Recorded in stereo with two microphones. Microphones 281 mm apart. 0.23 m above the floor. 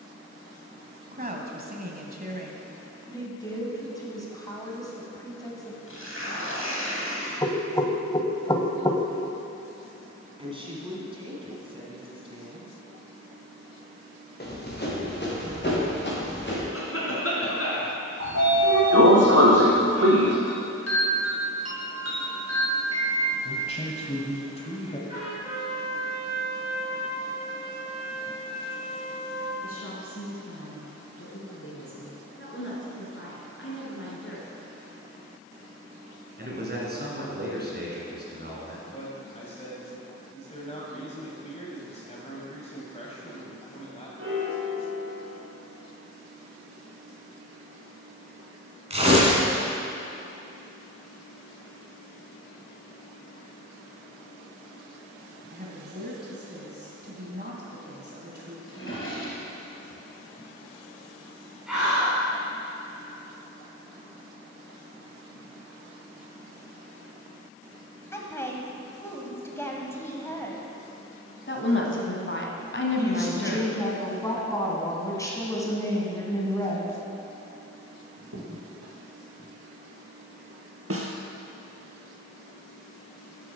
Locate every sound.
1.1 s a woman speaking: 35° right (ahead or behind), 1.1 m
3.1 s a woman speaking: 15° left (ahead or behind), 1.5 m
5.9 s tearing paper: 50° left (ahead or behind), 3 m
7.4 s knocking: 15° left (ahead or behind), 0.6 m
10.4 s a woman speaking: 20° right (ahead or behind), 2.0 m
14.4 s running footsteps: 35° left (ahead or behind), 3 m; by 16.6 s 40° left (ahead or behind), 5.5 m
16.7 s a cough: 55° left (ahead or behind), 2.5 m
18.2 s a sliding door: 60° right (ahead or behind), 2.5 m
20.5 s a chime: 70° left (ahead or behind), 3 m
23.4 s a man speaking: 25° left (ahead or behind), 1.2 m
25.1 s a trumpet: 15° right (ahead or behind), 3.5 m
29.6 s a woman speaking: 55° left (ahead or behind), 3 m
32.4 s a woman speaking: 45° left (ahead or behind), 3 m
36.4 s a man speaking: 35° right (ahead or behind), 2 m
38.9 s a man speaking: 25° left (ahead or behind), 1.7 m
44.2 s a piano: 55° right (ahead or behind), 3 m
48.9 s tearing paper: 20° right (ahead or behind), 1.8 m
55.5 s a woman speaking: 35° right (ahead or behind), 1.3 m
58.7 s a drawer: 50° left (ahead or behind), 3 m
61.7 s a scream: 5° right (ahead or behind), 2 m
68.1 s a woman speaking: 10° left (ahead or behind), 1.1 m
71.5 s a woman speaking: 45° left (ahead or behind), 1.3 m
73.0 s a woman speaking: 10° left (ahead or behind), 1.8 m
78.2 s a crack: 85° right, 3 m
80.9 s a snare drum: 55° right (ahead or behind), 1.1 m